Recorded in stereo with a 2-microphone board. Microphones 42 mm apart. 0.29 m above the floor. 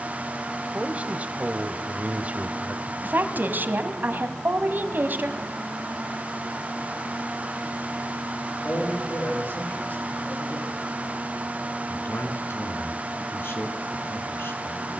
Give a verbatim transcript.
Of course, it's cold when it's your party. The fact is, Xiang, I have already engaged her. Only for a second. The plan to ship accomplished.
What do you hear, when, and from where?
0.7 s a man speaking: 35° right (ahead or behind), 1.2 m
3.0 s a woman speaking: 50° right (ahead or behind), 1.7 m
8.6 s a man speaking: 60° left (ahead or behind), 7.5 m
11.9 s a man speaking: 70° left (ahead or behind), 3 m